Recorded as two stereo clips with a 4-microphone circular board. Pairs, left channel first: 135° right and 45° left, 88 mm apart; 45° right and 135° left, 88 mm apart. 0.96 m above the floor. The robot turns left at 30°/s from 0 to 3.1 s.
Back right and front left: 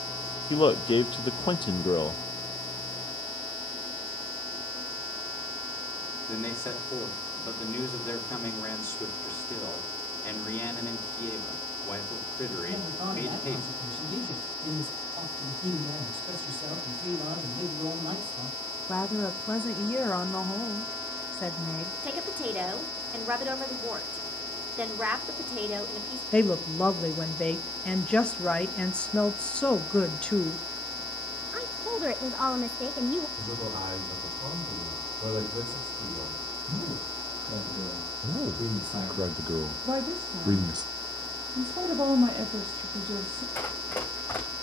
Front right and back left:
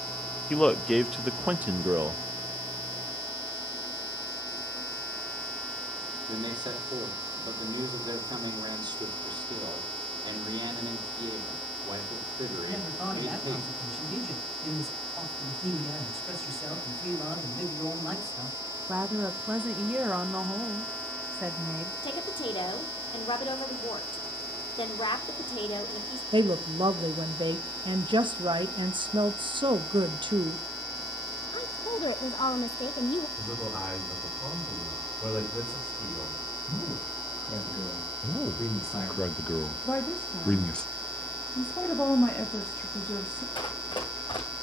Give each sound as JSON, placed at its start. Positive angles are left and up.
{"t": 0.5, "sound": "a man speaking", "azimuth_deg": -120, "distance_m": 0.6}
{"t": 6.3, "sound": "a man speaking", "azimuth_deg": 170, "distance_m": 2.5}
{"t": 12.7, "sound": "a man speaking", "azimuth_deg": 45, "distance_m": 5.0}
{"t": 18.9, "sound": "a woman speaking", "azimuth_deg": -175, "distance_m": 0.8}
{"t": 22.0, "sound": "a woman speaking", "azimuth_deg": -25, "distance_m": 2.0}
{"t": 26.3, "sound": "a woman speaking", "azimuth_deg": 150, "distance_m": 0.9}
{"t": 31.5, "sound": "a woman speaking", "azimuth_deg": -30, "distance_m": 0.5}
{"t": 33.4, "sound": "a man speaking", "azimuth_deg": 35, "distance_m": 5.5}
{"t": 36.7, "sound": "a man speaking", "azimuth_deg": 15, "distance_m": 6.5}
{"t": 38.2, "sound": "a man speaking", "azimuth_deg": 30, "distance_m": 0.6}
{"t": 39.9, "sound": "a woman speaking", "azimuth_deg": 20, "distance_m": 1.4}
{"t": 43.5, "sound": "running footsteps", "azimuth_deg": -65, "distance_m": 3.0}